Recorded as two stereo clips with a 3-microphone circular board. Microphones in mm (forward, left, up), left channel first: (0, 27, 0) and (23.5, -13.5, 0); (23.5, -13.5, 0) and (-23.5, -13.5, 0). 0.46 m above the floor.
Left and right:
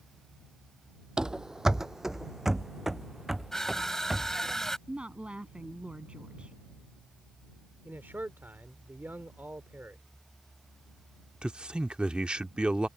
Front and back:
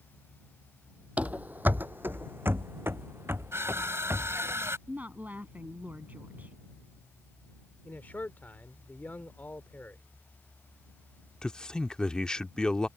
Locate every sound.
1.2 s running footsteps: 130° right; by 4.5 s 145° right
3.5 s crushing: 160° right
4.9 s a woman speaking: 125° right
7.8 s a man speaking: 35° right
11.4 s a man speaking: 40° right